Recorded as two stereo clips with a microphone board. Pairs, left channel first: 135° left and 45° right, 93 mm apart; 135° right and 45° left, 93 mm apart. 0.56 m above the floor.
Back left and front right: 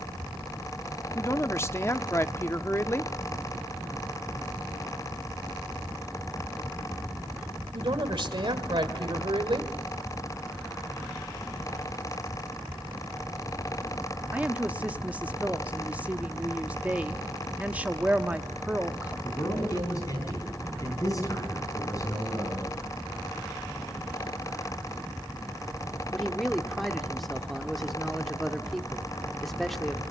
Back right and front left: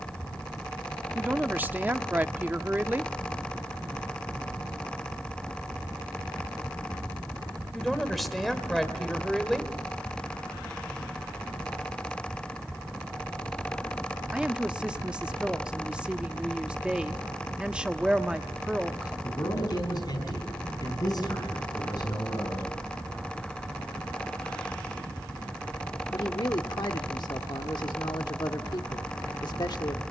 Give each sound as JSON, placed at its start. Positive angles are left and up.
{"t": 1.1, "sound": "a man speaking", "azimuth_deg": 100, "distance_m": 0.7}
{"t": 7.7, "sound": "a man speaking", "azimuth_deg": -45, "distance_m": 1.9}
{"t": 14.3, "sound": "a woman speaking", "azimuth_deg": -10, "distance_m": 1.0}
{"t": 19.2, "sound": "a man speaking", "azimuth_deg": -175, "distance_m": 6.0}
{"t": 26.1, "sound": "a man speaking", "azimuth_deg": -140, "distance_m": 1.3}